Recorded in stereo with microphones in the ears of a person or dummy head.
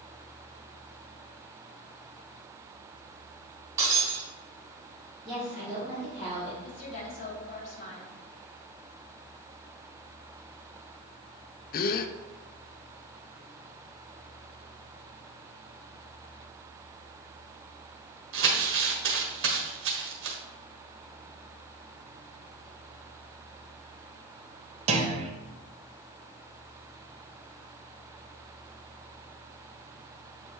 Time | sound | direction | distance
3.8 | breaking glass | 15° right (ahead or behind) | 1.8 m
5.2 | a woman speaking | 5° right (ahead or behind) | 3 m
6.6 | a woman speaking | 50° left (ahead or behind) | 3 m
11.7 | a gasp | 55° left (ahead or behind) | 0.5 m
18.3 | crumpling | 70° right (ahead or behind) | 1.5 m
24.9 | a clunk | 35° right (ahead or behind) | 1.1 m